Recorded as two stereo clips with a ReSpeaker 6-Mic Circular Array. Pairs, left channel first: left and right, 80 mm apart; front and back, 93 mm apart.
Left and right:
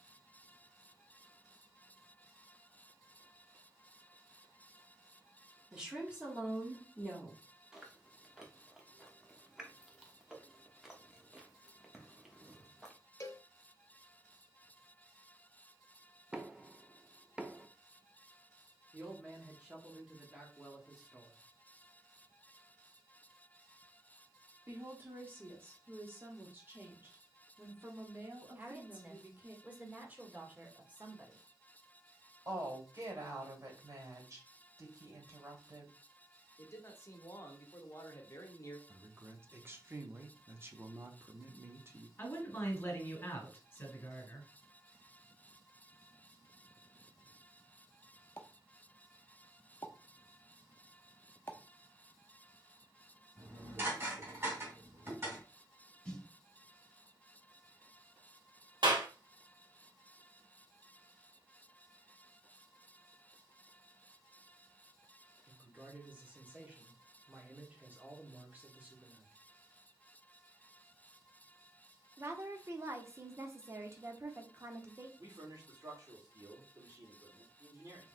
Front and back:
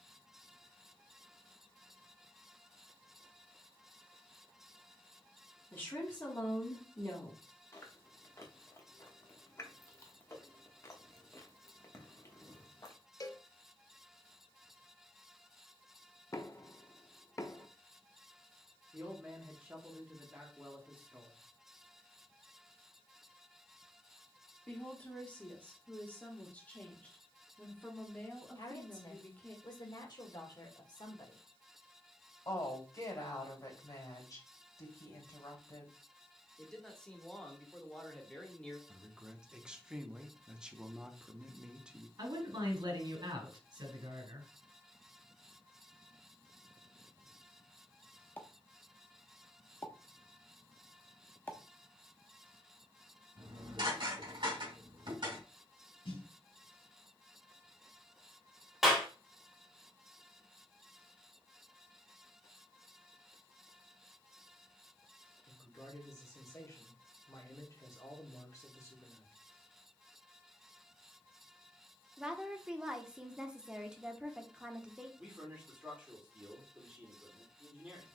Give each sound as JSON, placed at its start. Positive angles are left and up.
{"t": 5.7, "sound": "a woman speaking", "azimuth_deg": -30, "distance_m": 1.2}
{"t": 7.7, "sound": "chewing", "azimuth_deg": -15, "distance_m": 1.0}
{"t": 13.2, "sound": "a cowbell", "azimuth_deg": 45, "distance_m": 0.6}
{"t": 16.3, "sound": "knocking", "azimuth_deg": -20, "distance_m": 0.5}
{"t": 18.9, "sound": "a man speaking", "azimuth_deg": -145, "distance_m": 1.0}
{"t": 24.7, "sound": "a woman speaking", "azimuth_deg": -60, "distance_m": 1.2}
{"t": 28.6, "sound": "a woman speaking", "azimuth_deg": -25, "distance_m": 1.6}
{"t": 32.5, "sound": "a woman speaking", "azimuth_deg": -45, "distance_m": 2.5}
{"t": 36.6, "sound": "a man speaking", "azimuth_deg": 75, "distance_m": 1.0}
{"t": 38.9, "sound": "a man speaking", "azimuth_deg": -110, "distance_m": 0.7}
{"t": 42.2, "sound": "a man speaking", "azimuth_deg": 150, "distance_m": 2.0}
{"t": 48.4, "sound": "a pop", "azimuth_deg": 50, "distance_m": 0.8}
{"t": 53.4, "sound": "dishes clattering", "azimuth_deg": -150, "distance_m": 2.0}
{"t": 56.0, "sound": "a snare drum", "azimuth_deg": 15, "distance_m": 1.6}
{"t": 58.8, "sound": "a clap", "azimuth_deg": -95, "distance_m": 1.5}
{"t": 65.5, "sound": "a man speaking", "azimuth_deg": -30, "distance_m": 1.4}
{"t": 72.2, "sound": "a woman speaking", "azimuth_deg": -105, "distance_m": 0.8}
{"t": 75.2, "sound": "a man speaking", "azimuth_deg": -105, "distance_m": 1.8}